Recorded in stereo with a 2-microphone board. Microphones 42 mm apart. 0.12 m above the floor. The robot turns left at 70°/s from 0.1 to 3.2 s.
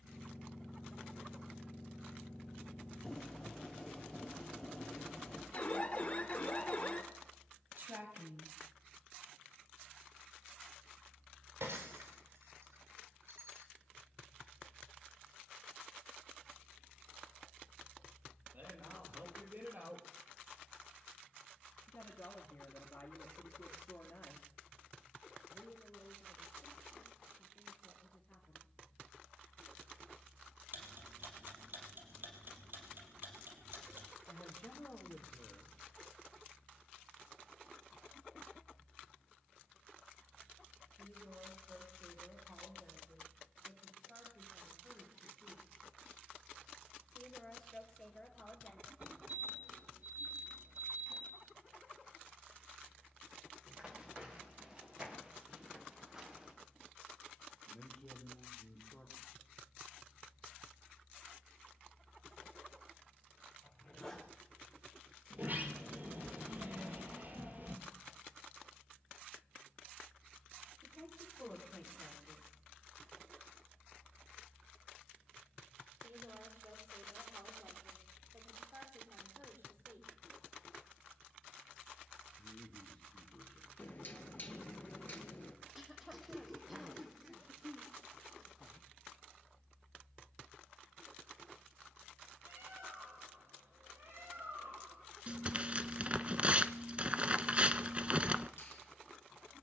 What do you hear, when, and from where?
3.0 s boiling: centre (ahead or behind), 6 m; by 5.4 s 15° left (ahead or behind), 6 m
5.5 s an alarm: 40° left (ahead or behind), 2.0 m
7.8 s a woman speaking: 50° right (ahead or behind), 2 m
11.6 s breaking glass: 65° right (ahead or behind), 4.5 m
18.5 s a man speaking: 40° right (ahead or behind), 4 m
21.9 s a man speaking: 55° left (ahead or behind), 2.5 m
25.5 s a woman speaking: 30° left (ahead or behind), 2.5 m
30.7 s ticking: 50° right (ahead or behind), 4 m
34.3 s a man speaking: 35° left (ahead or behind), 4 m
41.0 s a woman speaking: 20° right (ahead or behind), 7 m
47.1 s a woman speaking: 20° left (ahead or behind), 2.5 m
49.0 s a fire alarm: 35° right (ahead or behind), 7.5 m
53.7 s running footsteps: 15° right (ahead or behind), 6.5 m; by 56.5 s 10° right (ahead or behind), 3 m
57.7 s a man speaking: 15° left (ahead or behind), 3 m
63.6 s a zipper: 15° left (ahead or behind), 5.5 m
65.3 s a sliding door: 40° right (ahead or behind), 2.5 m
70.8 s a woman speaking: 15° right (ahead or behind), 7.5 m
76.0 s a woman speaking: 60° right (ahead or behind), 4 m
82.4 s a man speaking: 35° left (ahead or behind), 3.5 m
83.8 s knocking: 50° left (ahead or behind), 1.8 m
85.6 s throat clearing: 5° right (ahead or behind), 1.9 m
92.5 s a bird: 65° right (ahead or behind), 9.5 m
95.3 s tearing paper: 30° right (ahead or behind), 0.5 m
98.6 s a finger snap: 55° left (ahead or behind), 4 m